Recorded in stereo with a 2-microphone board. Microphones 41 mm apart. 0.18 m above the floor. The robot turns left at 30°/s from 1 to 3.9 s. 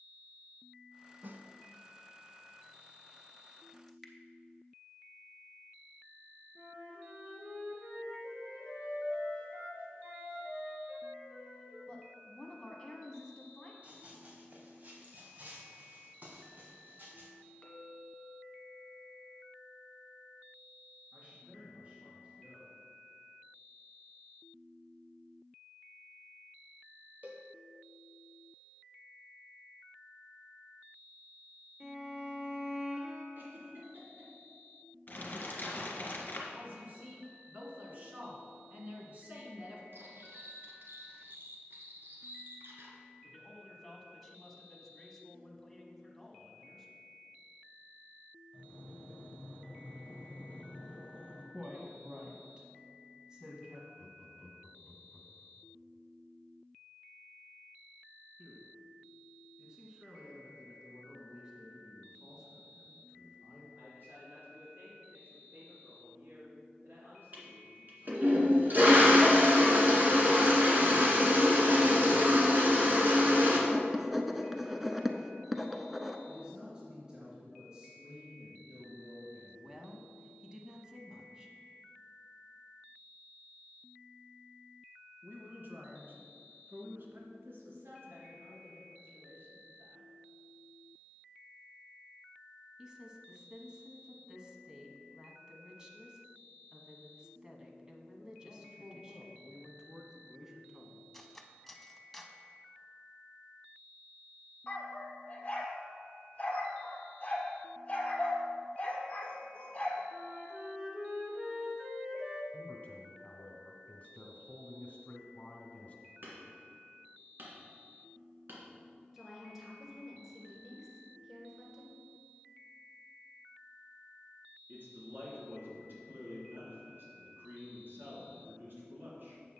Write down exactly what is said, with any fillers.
But one of our errands is to find. I should very much like to go. As you see, both are sharp, and they're the same metaphor. The beholder felt that she must have been as graceful when playing with her doll in the nursery. Quite right, said Captain. two. It seems fairly evident that if there were no release, there could be no falsehood and the truth either. I've decided not to do a thing, finish with the paper for a whole year, that I honestly believe to be true. It is not to be doubted but spleen and ill will and Well, he did not say much. We will try, actually, for we respect. This was satire, hardly having much relation to fact. He says the citizens of this state lack the richness of an aesthetic and religious Whoa, whoa, tradition. whoa. We went towards the glacier tunnel. Overton, however, instead of holding a straight line against it. Shall I have a talk with him and see what he thinks? Pierre reflected. Its delight was particularly manifest in the cream and salad they produced for lunch.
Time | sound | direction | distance
1.2 | a snare drum | 50° right (ahead or behind) | 0.6 m
3.9 | dripping | 5° left (ahead or behind) | 1.0 m
6.5 | a flute | 60° right (ahead or behind) | 3 m
11.9 | a woman speaking | 10° left (ahead or behind) | 1.0 m
13.8 | running footsteps | 30° right (ahead or behind) | 3 m
17.6 | a clink | 25° left (ahead or behind) | 1.3 m
21.1 | a man speaking | 25° right (ahead or behind) | 2.5 m
27.2 | a cowbell | 40° right (ahead or behind) | 0.9 m
31.8 | a violin | 20° right (ahead or behind) | 1.3 m
33.4 | a giggle | 55° right (ahead or behind) | 2.5 m
35.1 | crumpling | 45° left (ahead or behind) | 1.7 m
36.5 | a woman speaking | 40° right (ahead or behind) | 2 m
39.9 | cutlery clinking | 65° right (ahead or behind) | 1.4 m
43.2 | a man speaking | 5° left (ahead or behind) | 1.3 m
48.5 | breathing | 30° left (ahead or behind) | 2.5 m
51.5 | a woman speaking | 20° right (ahead or behind) | 1.2 m
54.0 | laughter | centre (ahead or behind) | 1.3 m
58.4 | a man speaking | 15° right (ahead or behind) | 1.9 m
63.8 | a man speaking | 65° right (ahead or behind) | 2.5 m
67.3 | a toilet flushing | 50° right (ahead or behind) | 2 m
73.7 | writing | 5° right (ahead or behind) | 0.7 m
76.3 | a man speaking | 20° right (ahead or behind) | 3 m
79.6 | a woman speaking | 20° right (ahead or behind) | 1.0 m
85.2 | a man speaking | 55° right (ahead or behind) | 1.8 m
87.4 | a woman speaking | 65° right (ahead or behind) | 3 m
92.8 | a woman speaking | 20° right (ahead or behind) | 1.1 m
98.4 | a man speaking | 10° right (ahead or behind) | 1.3 m
101.1 | cutlery clinking | 5° left (ahead or behind) | 0.6 m
104.7 | a dog barking | 25° left (ahead or behind) | 1.9 m
110.1 | a flute | 15° right (ahead or behind) | 1.4 m
112.5 | a man speaking | 35° left (ahead or behind) | 1.2 m
116.2 | hammering | 55° right (ahead or behind) | 2.5 m
119.1 | a woman speaking | 5° right (ahead or behind) | 2.5 m
124.7 | a man speaking | 60° right (ahead or behind) | 3 m